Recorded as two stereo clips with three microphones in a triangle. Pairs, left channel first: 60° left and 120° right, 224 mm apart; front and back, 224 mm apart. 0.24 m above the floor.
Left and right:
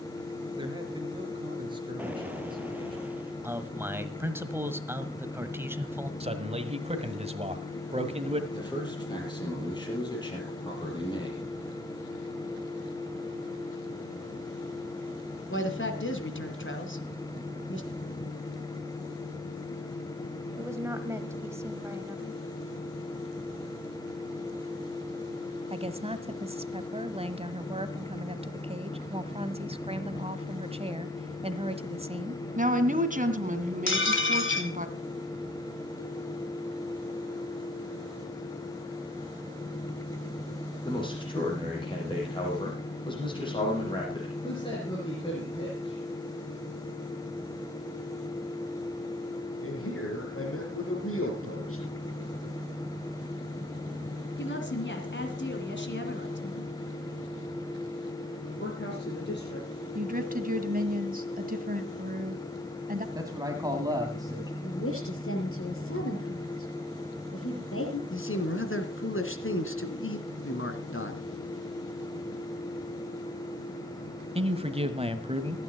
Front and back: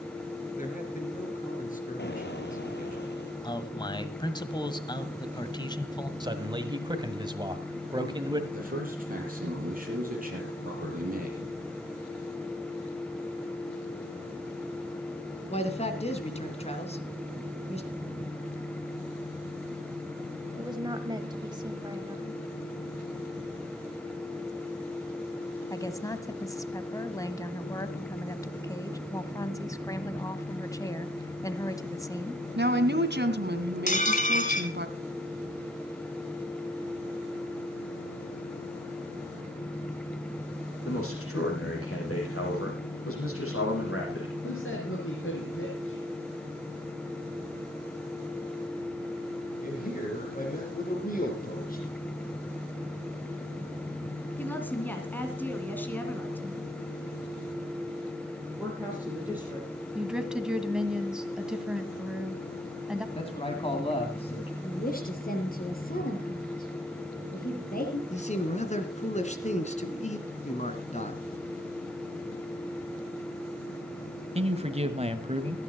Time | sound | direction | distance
0.6 | a man speaking | 50° right | 4 m
2.0 | an explosion | 35° right | 1.7 m
3.4 | a man speaking | 50° right | 1.3 m
6.2 | a man speaking | 135° right | 1.6 m
8.5 | a man speaking | 130° left | 7 m
15.5 | a man speaking | 60° left | 2.5 m
20.6 | a woman speaking | 170° right | 1.1 m
25.7 | a woman speaking | 70° right | 1.2 m
32.5 | a woman speaking | 160° right | 1.7 m
33.9 | dishes clattering | 50° left | 1.7 m
40.9 | a man speaking | 10° right | 8.5 m
44.4 | a man speaking | 5° right | 5 m
49.6 | a man speaking | 50° left | 5 m
54.4 | a woman speaking | 80° left | 2.5 m
58.5 | a woman speaking | 100° left | 5.5 m
60.0 | a woman speaking | 95° right | 1.8 m
63.1 | a man speaking | 50° right | 2 m
64.6 | a woman speaking | 50° left | 5 m
68.1 | a man speaking | 55° left | 2.5 m
74.3 | a man speaking | 155° right | 1.2 m